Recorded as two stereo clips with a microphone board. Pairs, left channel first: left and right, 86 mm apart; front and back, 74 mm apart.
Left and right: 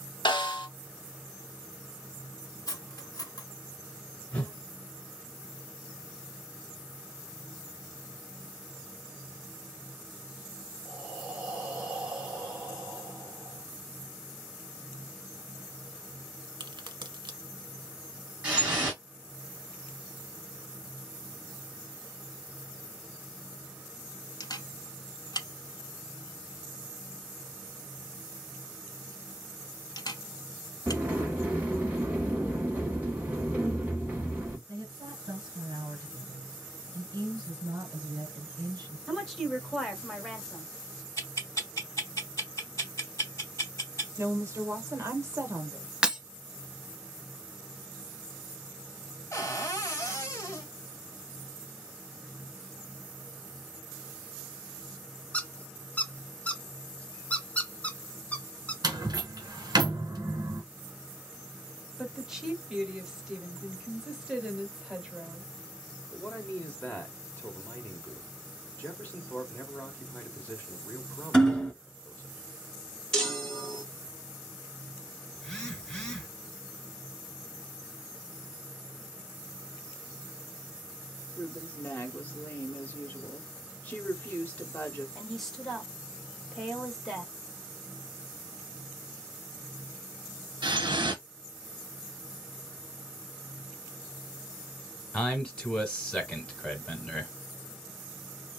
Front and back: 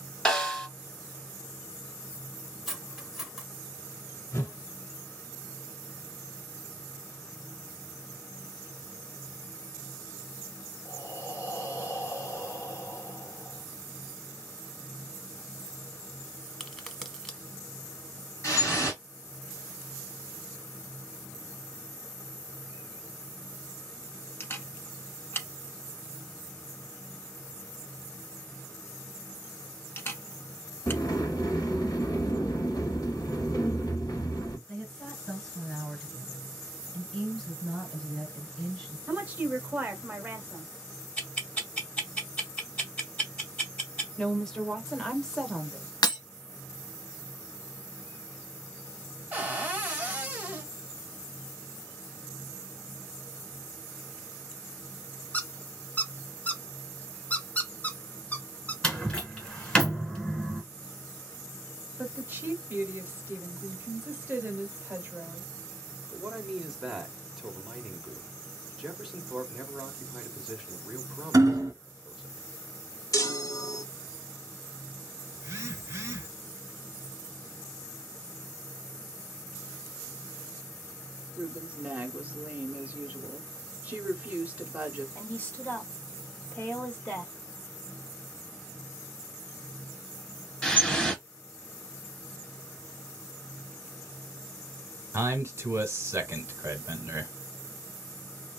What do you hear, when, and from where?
0.2 s a snare drum: 80° left, 1.2 m
2.7 s cutlery clinking: 95° left, 0.8 m
4.3 s a whoosh: 25° left, 0.8 m
10.8 s breathing: 30° right, 1.7 m
16.6 s a crack: 85° right, 0.8 m
18.4 s dripping: 25° right, 1.9 m
24.4 s a camera shutter: 55° left, 0.8 m
30.9 s a sliding door: 20° right, 1.2 m
34.7 s a woman speaking: 75° right, 1.7 m
39.1 s a woman speaking: 165° left, 1.3 m
41.2 s ticking: 65° left, 1.9 m
44.2 s a woman speaking: 80° right, 0.9 m
46.0 s breaking glass: 10° right, 0.6 m
49.3 s a cupboard door: 120° left, 1.0 m
55.3 s a squeak: 40° left, 0.5 m
58.8 s a door slam: 75° right, 1.6 m
62.0 s a woman speaking: 165° right, 1.0 m
66.1 s a man speaking: 105° left, 1.0 m
71.3 s hammering: 165° left, 1.2 m
73.1 s a chime: 10° left, 1.2 m
75.3 s a phone buzzing: 170° left, 1.5 m
81.4 s a woman speaking: 135° left, 0.9 m
85.2 s a woman speaking: 5° left, 1.3 m
90.6 s dripping: 80° right, 1.1 m
95.1 s a man speaking: 155° left, 1.4 m